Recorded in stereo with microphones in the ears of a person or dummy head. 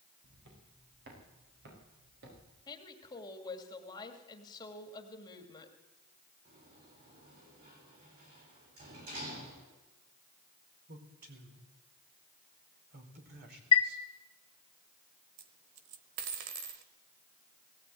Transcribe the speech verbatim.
Henry Cole was the life and soul of the movement. Book two of the Passions.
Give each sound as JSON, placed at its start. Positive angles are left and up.
{"t": 0.2, "sound": "footsteps", "side_deg": -65, "distance_m": 8.5}
{"t": 2.7, "sound": "a woman speaking", "side_deg": 25, "distance_m": 2.5}
{"t": 6.5, "sound": "a sliding door", "side_deg": -40, "distance_m": 9.0}
{"t": 10.9, "sound": "a man speaking", "side_deg": -45, "distance_m": 4.5}
{"t": 13.7, "sound": "a chime", "side_deg": 25, "distance_m": 1.0}
{"t": 15.4, "sound": "a dropped coin", "side_deg": -50, "distance_m": 1.3}